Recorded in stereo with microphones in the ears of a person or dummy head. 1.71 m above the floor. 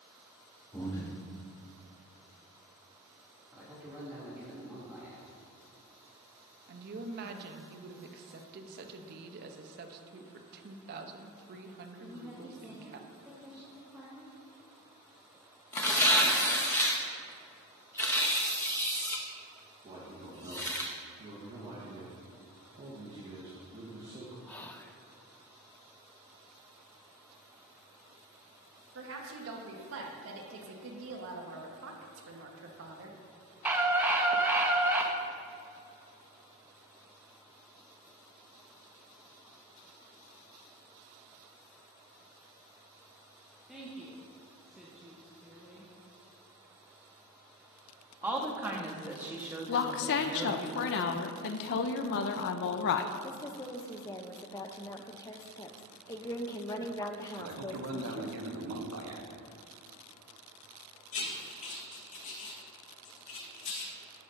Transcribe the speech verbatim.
I'd have to run that again on my hand. And do you imagine he would have accepted such a deed as a substitute for two thousand three hundred rubles in capital? What you don't know, you have no idea. All these years, we were so high. Perhaps you don't reflect that it takes a good deal out of our pockets for Doctor Father. Thank you, said Jude severely. All the kindness that she showed. Lock Sancho for an hour and tell your mother I'm all right. Just as little Suzanne was about to mount the church steps, a groom came running round the house. I have to run down again in the month I am.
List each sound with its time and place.
0.7 s breathing: 15° left (ahead or behind), 4 m
3.5 s a man speaking: 10° right (ahead or behind), 3 m
6.7 s a woman speaking: 55° right (ahead or behind), 0.9 m
12.0 s a woman speaking: 10° right (ahead or behind), 1.5 m
15.7 s tearing paper: 15° left (ahead or behind), 0.9 m
19.8 s a man speaking: 30° right (ahead or behind), 1.2 m
24.5 s whispering: 10° left (ahead or behind), 0.7 m
28.9 s a woman speaking: 75° right (ahead or behind), 1.3 m
33.6 s a scream: 10° right (ahead or behind), 0.7 m
43.7 s a woman speaking: 5° right (ahead or behind), 0.8 m
48.2 s a woman speaking: 10° right (ahead or behind), 1.1 m
49.7 s a woman speaking: 55° left (ahead or behind), 0.7 m
53.2 s a woman speaking: 20° left (ahead or behind), 0.8 m
57.4 s a man speaking: 85° right, 1.2 m
61.1 s writing: 40° left (ahead or behind), 1.4 m